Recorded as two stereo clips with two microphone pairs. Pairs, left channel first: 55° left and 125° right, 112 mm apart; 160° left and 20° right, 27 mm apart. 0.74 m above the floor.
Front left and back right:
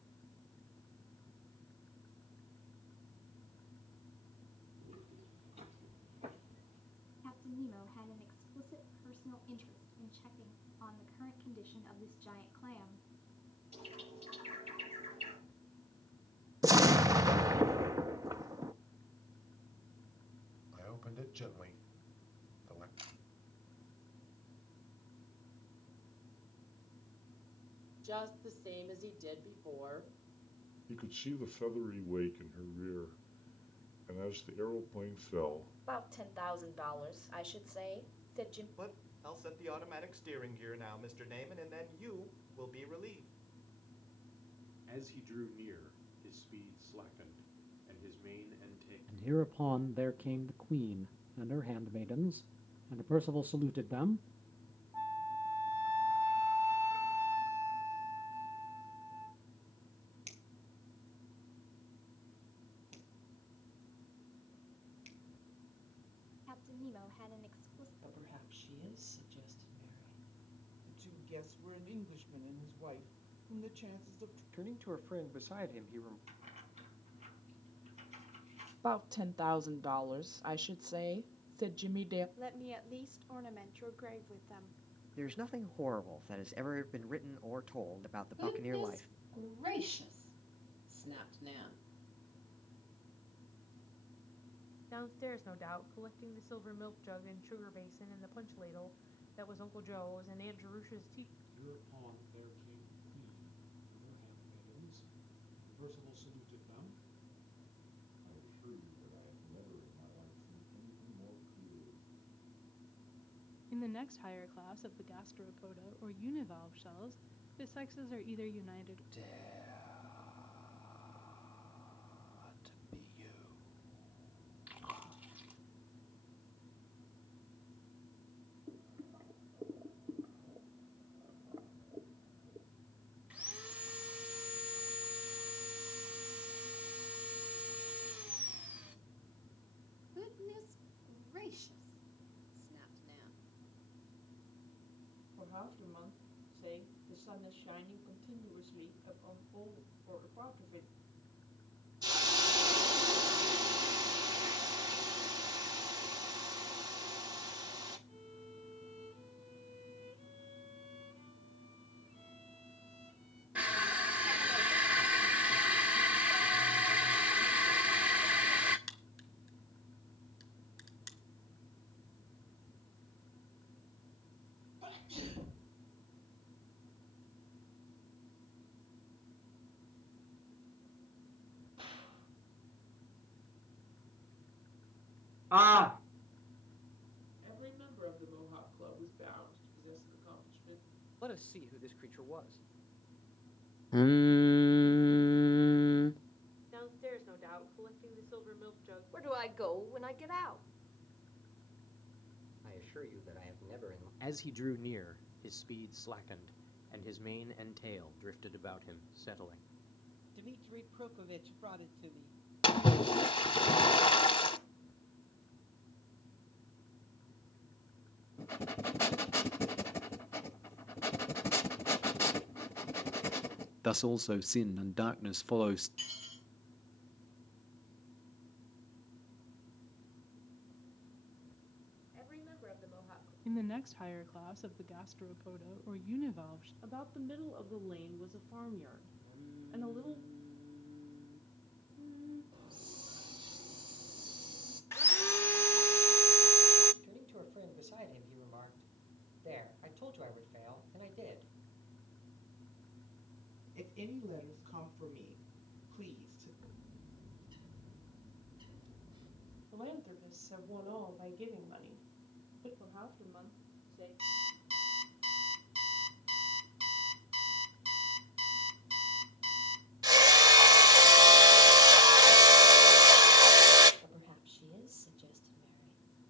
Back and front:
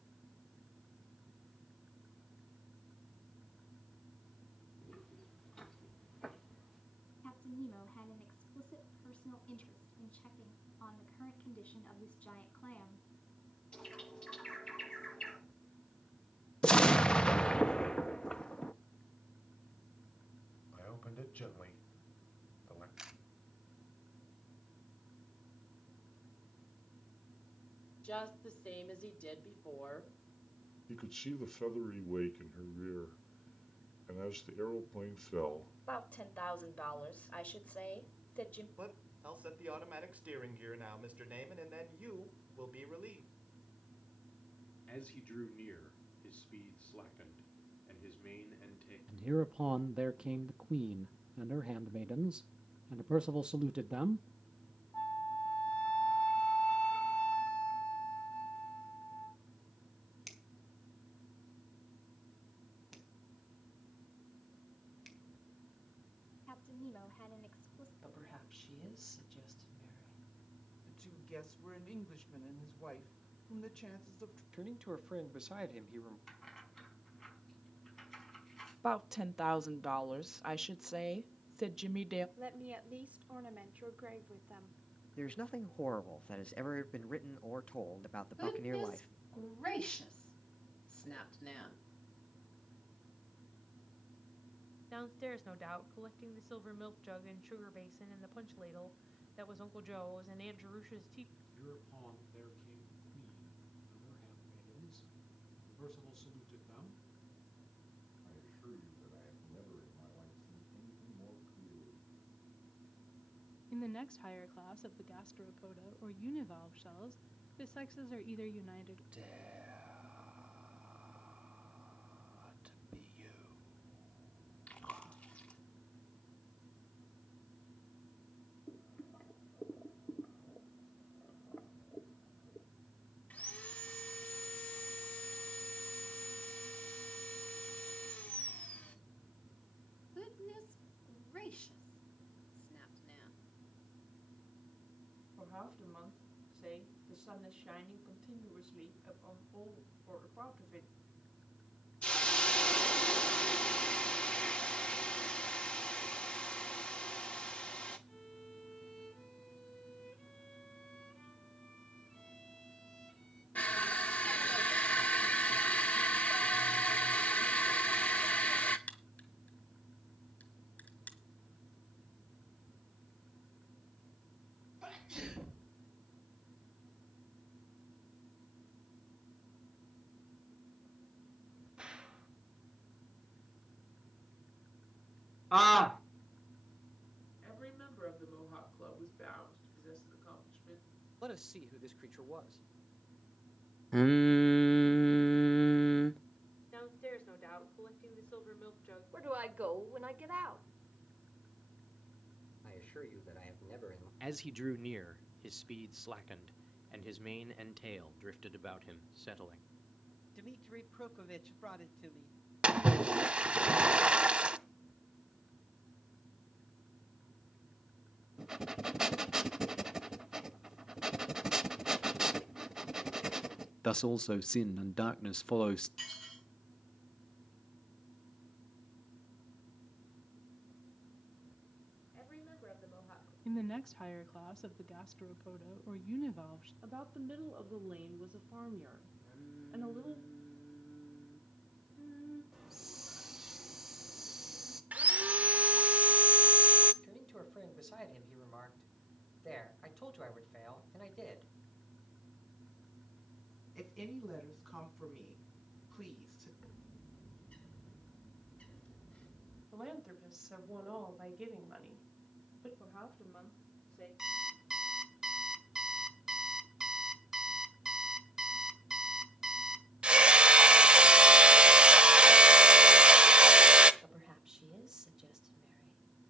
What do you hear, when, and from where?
4.8 s footsteps: 155° right, 4 m; by 6.8 s 125° right, 3.5 m
7.2 s a woman speaking: 130° left, 2 m
13.7 s a bird: 150° right, 7.5 m
16.6 s an explosion: 165° right, 0.5 m
20.7 s a man speaking: 150° left, 3.5 m
23.0 s a camera shutter: 95° right, 1.8 m
28.0 s a woman speaking: straight behind, 3 m
30.9 s a man speaking: 125° left, 1.0 m
35.9 s a woman speaking: 155° left, 3 m
38.8 s a man speaking: 45° right, 2.5 m
44.9 s a man speaking: 175° left, 2 m
49.1 s a man speaking: 55° right, 0.5 m
54.9 s a flute: 175° left, 1.2 m
60.3 s a finger snap: 120° right, 3.5 m
66.5 s a woman speaking: 155° left, 1.3 m
68.0 s a woman speaking: 130° right, 4.5 m
70.9 s a woman speaking: 145° right, 2.5 m
74.5 s a man speaking: 70° right, 0.8 m
76.3 s keys jangling: 135° right, 5 m
78.8 s a woman speaking: 95° right, 0.7 m
82.4 s a woman speaking: 45° right, 1.6 m
85.2 s a man speaking: 160° left, 0.5 m
88.4 s a woman speaking: 160° right, 5 m
94.9 s a woman speaking: 55° left, 0.9 m
101.3 s a man speaking: 135° right, 8.5 m
108.2 s a man speaking: 135° right, 4 m
113.7 s a woman speaking: 135° left, 0.7 m
119.1 s whispering: 20° right, 1.1 m
124.7 s chewing: 165° left, 1.9 m
128.7 s boiling: 175° right, 0.6 m
133.3 s sawing: 160° left, 1.8 m
140.2 s a woman speaking: straight behind, 2 m
145.4 s a woman speaking: 95° right, 5.5 m
152.0 s a hiss: 170° right, 2 m
158.1 s a violin: 145° right, 3.5 m
163.6 s crushing: 160° left, 1.6 m
168.9 s a crack: 145° left, 3 m
174.8 s a sneeze: 95° right, 5.5 m
181.8 s a gunshot: 85° right, 2 m
185.5 s a scream: 130° right, 0.7 m
187.4 s a woman speaking: 155° right, 7.5 m
191.2 s a man speaking: straight ahead, 0.8 m
193.9 s singing: 85° left, 0.6 m
196.7 s a woman speaking: 165° left, 3.5 m
199.1 s a woman speaking: 40° right, 1.7 m
202.6 s a man speaking: 160° left, 2.5 m
204.2 s a man speaking: 45° left, 0.5 m
210.3 s a man speaking: 140° right, 1.3 m
212.6 s a splash: 15° left, 0.7 m
218.4 s breathing: 15° left, 1.0 m
223.8 s a man speaking: 155° left, 0.5 m
226.0 s dishes clattering: 130° right, 6.5 m
232.1 s a woman speaking: 140° left, 3.5 m
233.4 s a woman speaking: 155° left, 0.7 m
236.8 s a woman speaking: 45° right, 1.3 m
239.2 s singing: 145° right, 8.5 m
242.5 s a hiss: 100° right, 1.6 m
244.9 s sawing: 10° right, 0.7 m
247.0 s a man speaking: 135° right, 3.5 m
253.8 s a woman speaking: 125° right, 6 m
256.6 s a bird: 170° right, 5.5 m
259.7 s a woman speaking: 105° right, 4.5 m
262.8 s a woman speaking: 160° right, 2.5 m
264.2 s an alarm clock: 95° right, 1.4 m
270.0 s hammering: 70° right, 0.9 m
274.0 s a woman speaking: 95° right, 3.5 m